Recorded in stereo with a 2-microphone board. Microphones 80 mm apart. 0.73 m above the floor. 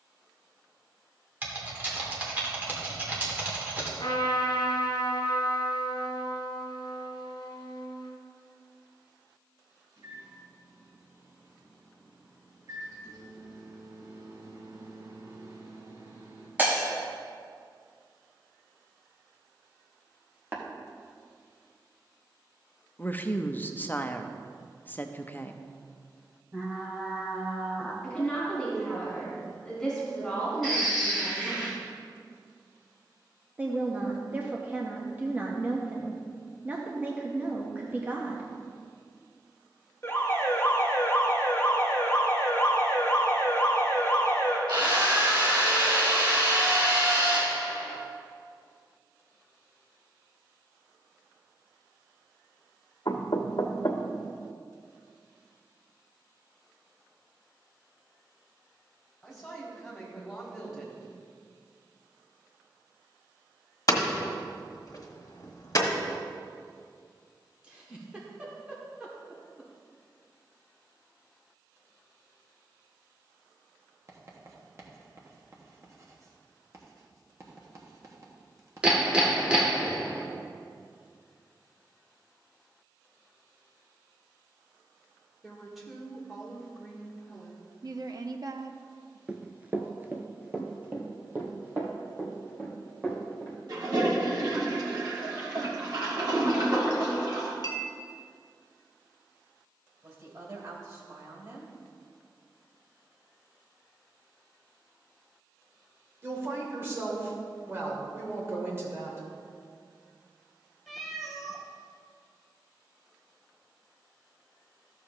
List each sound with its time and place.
1.4 s typing on a keyboard: 25° right (ahead or behind), 2.0 m
4.0 s a trumpet: 70° left (ahead or behind), 1.8 m
10.0 s a microwave: 55° right (ahead or behind), 3.5 m
16.6 s breaking glass: 25° right (ahead or behind), 2.5 m
20.5 s tapping: 25° right (ahead or behind), 1.4 m
23.0 s a woman speaking: 25° left (ahead or behind), 0.6 m
26.5 s frying: 20° right (ahead or behind), 1.3 m
28.0 s a woman speaking: 5° left (ahead or behind), 3.5 m
30.6 s a bird: 10° right (ahead or behind), 3.5 m
33.6 s a woman speaking: 20° right (ahead or behind), 0.9 m
40.0 s an alarm: 30° left (ahead or behind), 1.9 m
44.7 s a drill: 75° right (ahead or behind), 4 m
53.0 s knocking: 65° left (ahead or behind), 1.4 m
59.2 s a man speaking: centre (ahead or behind), 3.5 m
63.9 s hammering: 50° left (ahead or behind), 1.4 m
67.6 s a giggle: 15° right (ahead or behind), 1.8 m
74.1 s writing: 40° right (ahead or behind), 1.2 m
78.8 s hammering: 15° right (ahead or behind), 1.5 m
85.4 s a woman speaking: centre (ahead or behind), 1.9 m
87.8 s a woman speaking: 50° right (ahead or behind), 0.7 m
89.3 s running footsteps: 20° right (ahead or behind), 0.7 m
93.7 s a toilet flushing: 55° right (ahead or behind), 1.9 m
97.6 s a clink: 65° left (ahead or behind), 0.9 m
100.0 s a woman speaking: 50° right (ahead or behind), 2 m
106.2 s a woman speaking: 35° right (ahead or behind), 2.5 m
110.9 s a cat meowing: centre (ahead or behind), 1.4 m